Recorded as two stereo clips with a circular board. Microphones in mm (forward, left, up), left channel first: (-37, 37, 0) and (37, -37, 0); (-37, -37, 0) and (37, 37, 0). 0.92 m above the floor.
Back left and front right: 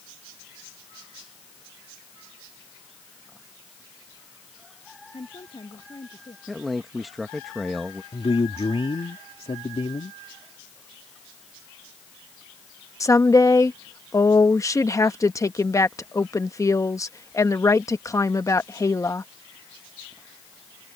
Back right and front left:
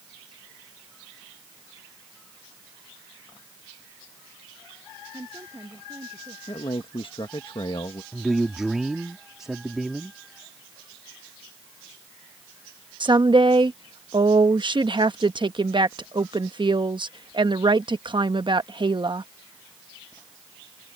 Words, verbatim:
At length we struck a trail. Do you dream? Said the demon. Someday, oh, she'd have to take him back to open fields and the right to climb about Hela.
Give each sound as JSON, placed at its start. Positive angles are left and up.
{"t": 5.1, "sound": "a woman speaking", "azimuth_deg": 105}
{"t": 6.5, "sound": "a man speaking", "azimuth_deg": -135}
{"t": 8.1, "sound": "a man speaking", "azimuth_deg": 130}
{"t": 13.0, "sound": "a woman speaking", "azimuth_deg": 80}